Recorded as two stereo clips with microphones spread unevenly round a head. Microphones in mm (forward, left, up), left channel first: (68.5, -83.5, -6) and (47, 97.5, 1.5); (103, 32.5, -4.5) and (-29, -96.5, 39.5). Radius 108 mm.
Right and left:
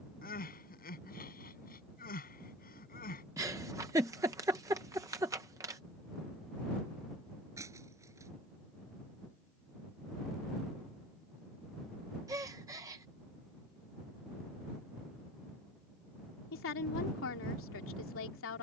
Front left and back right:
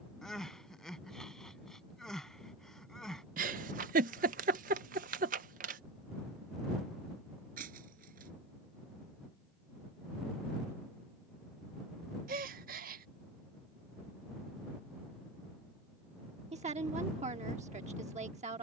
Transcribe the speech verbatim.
He sat in one corner, stretched his legs out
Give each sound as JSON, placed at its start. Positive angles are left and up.
{"t": 0.2, "sound": "crying", "azimuth_deg": -45}
{"t": 3.4, "sound": "a giggle", "azimuth_deg": 175}
{"t": 7.6, "sound": "breaking glass", "azimuth_deg": 175}
{"t": 12.3, "sound": "a gasp", "azimuth_deg": 175}
{"t": 16.5, "sound": "a woman speaking", "azimuth_deg": -80}